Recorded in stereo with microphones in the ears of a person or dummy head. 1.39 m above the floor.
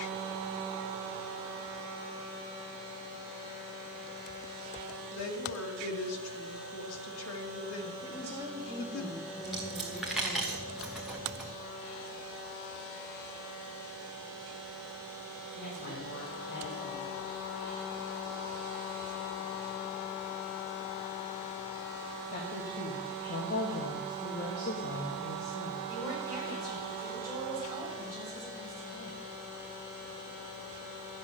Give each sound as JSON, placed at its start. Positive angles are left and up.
{"t": 5.1, "sound": "a woman speaking", "side_deg": 85, "distance_m": 2.0}
{"t": 8.0, "sound": "a woman speaking", "side_deg": -15, "distance_m": 1.7}
{"t": 9.4, "sound": "a dropped coin", "side_deg": -5, "distance_m": 0.9}
{"t": 15.5, "sound": "a woman speaking", "side_deg": 50, "distance_m": 4.5}
{"t": 22.3, "sound": "a woman speaking", "side_deg": 50, "distance_m": 1.7}
{"t": 25.9, "sound": "a woman speaking", "side_deg": -20, "distance_m": 8.0}